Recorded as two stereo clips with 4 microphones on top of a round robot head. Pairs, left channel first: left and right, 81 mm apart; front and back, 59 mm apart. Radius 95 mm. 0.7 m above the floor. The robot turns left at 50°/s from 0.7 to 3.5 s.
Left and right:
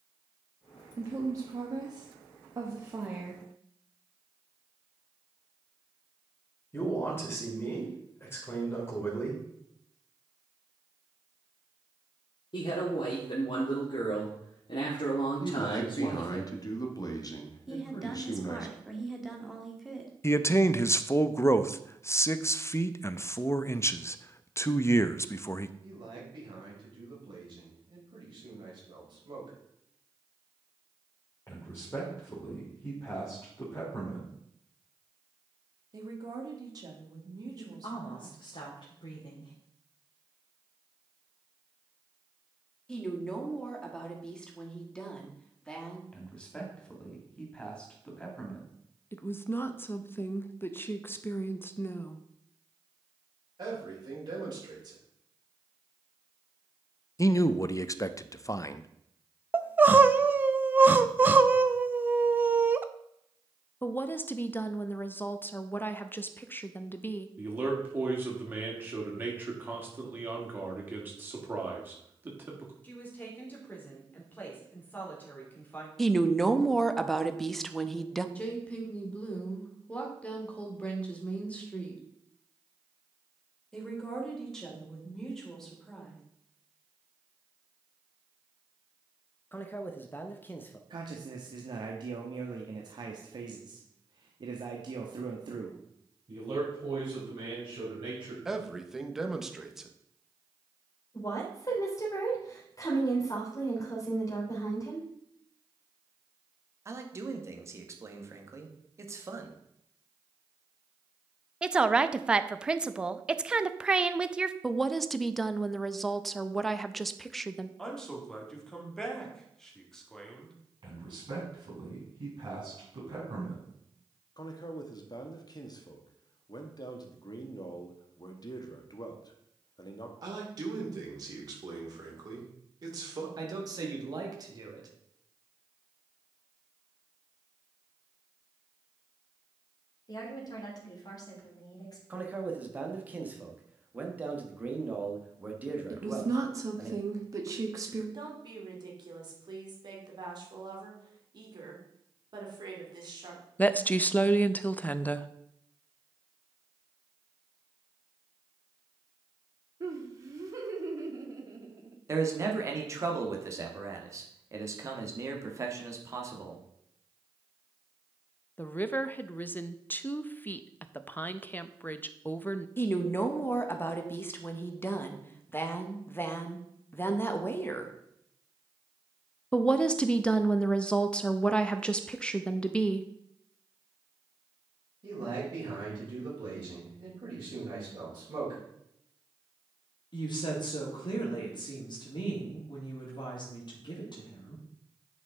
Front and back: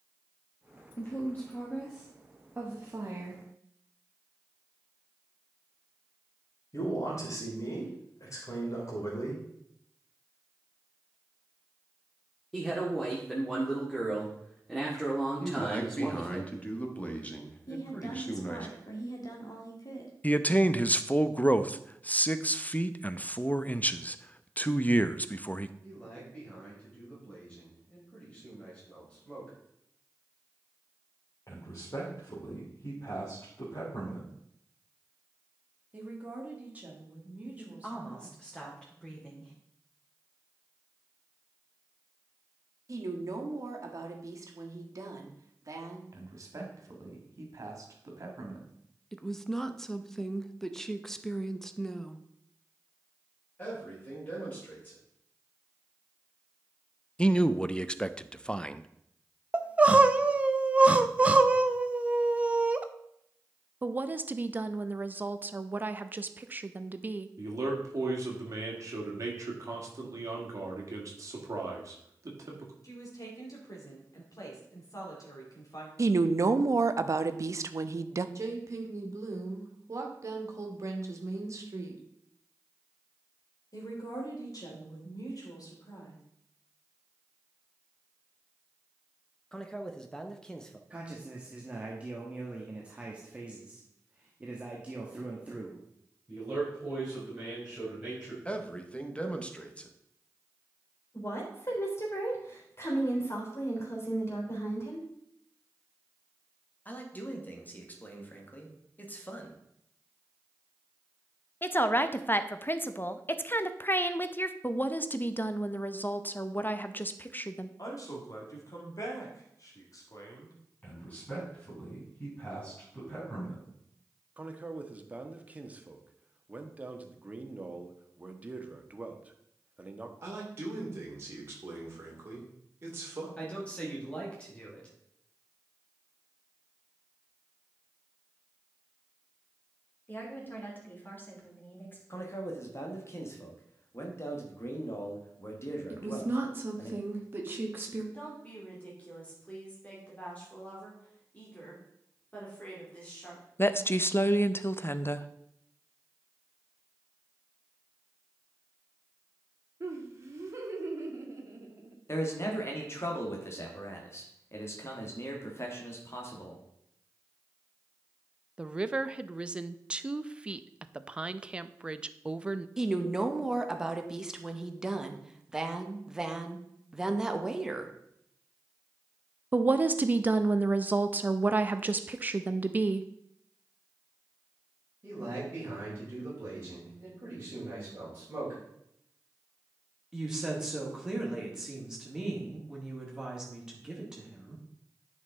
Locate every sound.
1.0 s a woman speaking: 35° right, 1.2 m; by 3.4 s 155° right, 1.2 m
6.7 s a man speaking: 30° left, 3 m
12.5 s a man speaking: 90° left, 1.8 m
15.4 s a man speaking: 65° left, 1.6 m
17.7 s a woman speaking: 5° right, 1.7 m
20.2 s a man speaking: 55° left, 0.6 m
25.8 s a man speaking: 70° right, 3.5 m
31.5 s a man speaking: 30° left, 2.5 m
35.9 s a woman speaking: 115° right, 2.0 m
37.6 s a woman speaking: 80° left, 2 m
42.9 s a woman speaking: 170° left, 1.7 m
46.1 s a man speaking: 165° left, 2 m
49.1 s a woman speaking: 75° left, 0.8 m
53.6 s a man speaking: 65° right, 3.5 m
57.2 s a man speaking: 70° left, 0.6 m
59.5 s crying: 135° right, 0.6 m
63.8 s a woman speaking: 140° left, 0.7 m
67.4 s a man speaking: 155° right, 2 m
72.8 s a woman speaking: 20° left, 2.5 m
76.0 s a woman speaking: 175° left, 0.7 m
78.3 s a woman speaking: 160° left, 1.9 m
83.7 s a woman speaking: 5° left, 3 m
89.5 s a man speaking: 65° left, 0.9 m
90.9 s a man speaking: 110° right, 1.1 m
96.3 s a man speaking: 105° right, 4 m
98.5 s a man speaking: 15° right, 1.1 m
101.1 s a woman speaking: 45° left, 3.5 m
106.8 s a man speaking: 50° right, 1.6 m
111.6 s a woman speaking: 20° right, 0.6 m
114.6 s a woman speaking: 5° left, 0.7 m
117.8 s a man speaking: 5° left, 2.5 m
120.8 s a man speaking: 70° right, 5 m
124.4 s a man speaking: 115° left, 1.2 m
130.2 s a man speaking: 130° right, 2.5 m
133.4 s a man speaking: 65° right, 2 m
140.1 s a woman speaking: 55° left, 3 m
142.1 s a man speaking: 25° right, 1.5 m
145.9 s a woman speaking: 130° right, 1.6 m
148.1 s a woman speaking: 65° right, 2.5 m
153.6 s a woman speaking: 30° left, 0.6 m
159.8 s laughter: 140° right, 1.4 m
162.1 s a man speaking: 40° right, 1.5 m
168.6 s a woman speaking: 125° left, 0.6 m
172.8 s a woman speaking: 110° left, 1.1 m
179.5 s a woman speaking: 155° left, 0.6 m
185.0 s a man speaking: 120° right, 4 m
190.1 s a woman speaking: 100° left, 2 m